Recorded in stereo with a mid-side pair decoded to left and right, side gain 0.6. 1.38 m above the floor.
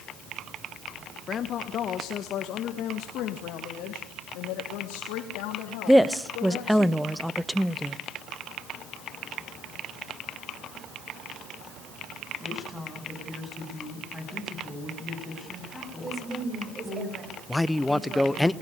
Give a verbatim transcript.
Grandpa Doll says there's underground springs around the edge, and that it runs straight down to hell. This was Eleanor's opportunity. Why do you want to go any...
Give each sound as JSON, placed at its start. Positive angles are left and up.
{"t": 1.3, "sound": "a woman speaking", "azimuth_deg": 40, "distance_m": 1.3}
{"t": 5.9, "sound": "a woman speaking", "azimuth_deg": 0, "distance_m": 1.1}
{"t": 12.4, "sound": "a woman speaking", "azimuth_deg": 5, "distance_m": 9.0}
{"t": 16.0, "sound": "a woman speaking", "azimuth_deg": -25, "distance_m": 5.5}
{"t": 17.5, "sound": "a man speaking", "azimuth_deg": 10, "distance_m": 0.8}